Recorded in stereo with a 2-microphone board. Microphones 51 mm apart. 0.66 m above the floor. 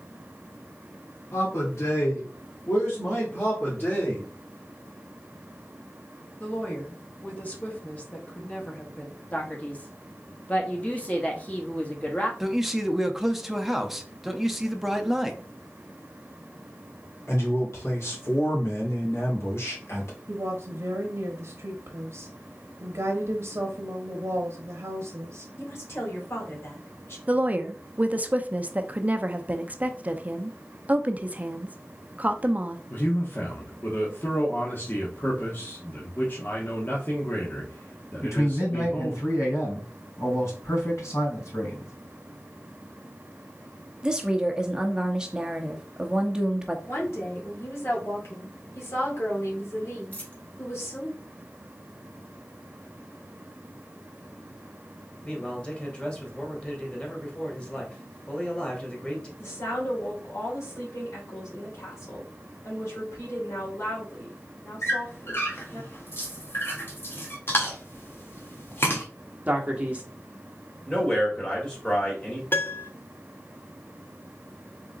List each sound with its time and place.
1.3 s a man speaking: 65° left (ahead or behind), 1.7 m; by 4.3 s 35° left (ahead or behind), 2 m
6.4 s a woman speaking: 30° left (ahead or behind), 1.4 m
9.3 s a man speaking: 30° left (ahead or behind), 1.2 m
12.4 s a man speaking: 5° right (ahead or behind), 0.6 m
17.3 s a man speaking: 60° left (ahead or behind), 2.5 m
20.3 s a woman speaking: 55° right (ahead or behind), 0.9 m
25.6 s a woman speaking: 55° left (ahead or behind), 2 m
27.3 s a woman speaking: 30° right (ahead or behind), 0.5 m
32.9 s a man speaking: 40° left (ahead or behind), 1.1 m
38.2 s a man speaking: 75° left (ahead or behind), 3.5 m
44.0 s a woman speaking: 15° right (ahead or behind), 0.8 m
46.9 s a woman speaking: 55° left (ahead or behind), 2 m
50.1 s a dropped coin: 30° left (ahead or behind), 2.5 m
55.2 s a man speaking: 25° left (ahead or behind), 1.8 m
59.4 s a woman speaking: 70° left (ahead or behind), 2.5 m
64.8 s a squeak: 50° left (ahead or behind), 1.3 m
67.5 s chewing: 50° left (ahead or behind), 1.6 m
69.5 s a man speaking: 30° right (ahead or behind), 1.2 m
70.9 s a man speaking: 30° left (ahead or behind), 2.0 m
72.5 s a piano: 45° left (ahead or behind), 0.7 m